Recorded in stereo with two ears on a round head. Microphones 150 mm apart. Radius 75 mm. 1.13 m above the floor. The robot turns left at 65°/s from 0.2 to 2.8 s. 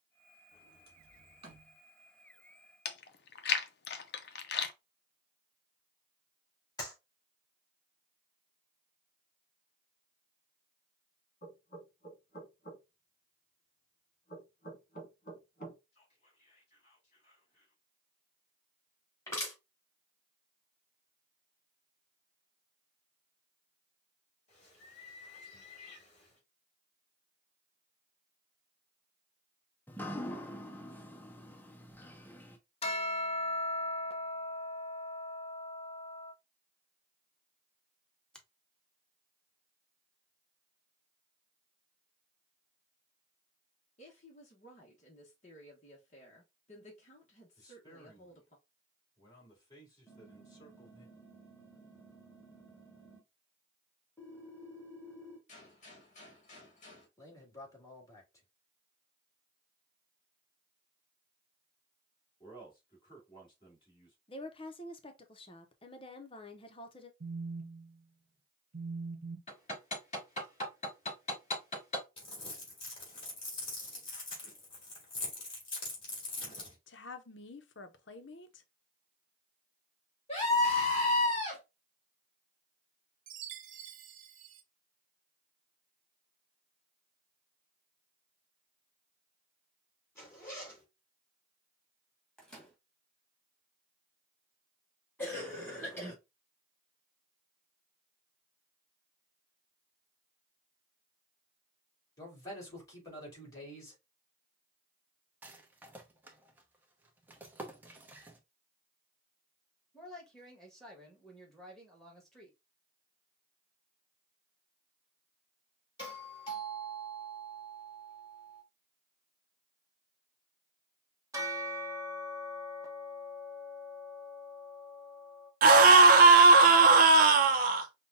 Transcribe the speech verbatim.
If he was right in this theory of the affair, then the Count had certainly a hold upon... went on the faces that encircled him. Lane had brought them all back to... Or else Gurkirk wants them to use... They were passing a spectacle shop, and Madame Vine had halted at... have me for a playmate? Your Venice will keep another two days. More like hearing a siren when you're driving along a street.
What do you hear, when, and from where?
0.5 s a sliding door: 85° right, 1.7 m; by 1.8 s 10° right (ahead or behind), 1.7 m
2.9 s chewing: 60° left (ahead or behind), 0.5 m
6.8 s a clap: 20° left (ahead or behind), 2.5 m
11.4 s knocking: 45° left (ahead or behind), 2 m
15.9 s whispering: 35° left (ahead or behind), 3 m
19.3 s crushing: 15° left (ahead or behind), 2.5 m
24.5 s a bird: 40° left (ahead or behind), 2 m
29.9 s dripping: 10° left (ahead or behind), 0.5 m
32.8 s a bell: 35° left (ahead or behind), 0.6 m
38.3 s a finger snap: 5° left (ahead or behind), 0.8 m
44.0 s a woman speaking: 40° left (ahead or behind), 1.0 m
47.6 s a man speaking: 25° left (ahead or behind), 2.5 m
50.1 s typing on a keyboard: 15° left (ahead or behind), 2 m
55.5 s a gunshot: 45° left (ahead or behind), 1.7 m
57.2 s a man speaking: 20° left (ahead or behind), 2 m
62.4 s a man speaking: 25° left (ahead or behind), 2.5 m
64.3 s a woman speaking: 30° left (ahead or behind), 0.7 m
67.2 s a phone buzzing: 60° right (ahead or behind), 1.0 m
69.5 s hammering: 40° left (ahead or behind), 3.5 m
72.2 s crumpling: 30° left (ahead or behind), 2.5 m
76.9 s a woman speaking: 70° left (ahead or behind), 0.7 m
80.3 s a scream: 35° left (ahead or behind), 1.2 m
83.3 s a chime: 45° right (ahead or behind), 0.6 m
90.2 s a zipper: 15° left (ahead or behind), 3 m
92.4 s a microwave: 5° left (ahead or behind), 1.9 m
95.2 s a cough: 10° left (ahead or behind), 2.5 m
102.2 s a man speaking: 20° left (ahead or behind), 2.5 m
105.4 s a rattle: 10° right (ahead or behind), 0.6 m
109.9 s a woman speaking: 5° left (ahead or behind), 1.5 m
116.0 s a doorbell: 25° left (ahead or behind), 2.5 m
121.3 s a bell: 15° right (ahead or behind), 1.1 m
125.6 s a scream: 50° right (ahead or behind), 0.6 m